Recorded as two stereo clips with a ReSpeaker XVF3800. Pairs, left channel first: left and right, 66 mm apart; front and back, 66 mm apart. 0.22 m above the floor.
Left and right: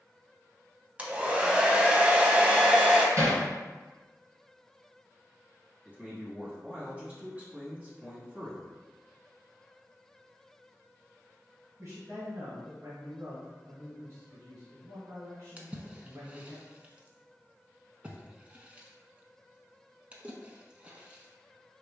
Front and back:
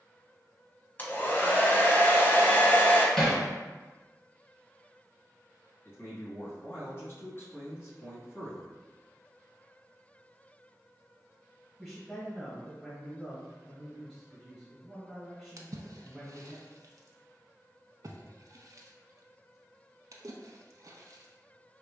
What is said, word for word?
It may be worthwhile just to explain this point further. We should let her know that when we run, a movement is produced in one direction, and when we hit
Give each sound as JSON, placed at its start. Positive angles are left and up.
{"t": 1.0, "sound": "a hair dryer", "azimuth_deg": -35, "distance_m": 0.7}
{"t": 3.2, "sound": "hammering", "azimuth_deg": -75, "distance_m": 1.7}
{"t": 5.8, "sound": "a man speaking", "azimuth_deg": -30, "distance_m": 1.9}
{"t": 11.8, "sound": "a man speaking", "azimuth_deg": -75, "distance_m": 1.8}
{"t": 15.6, "sound": "a splash", "azimuth_deg": -160, "distance_m": 0.6}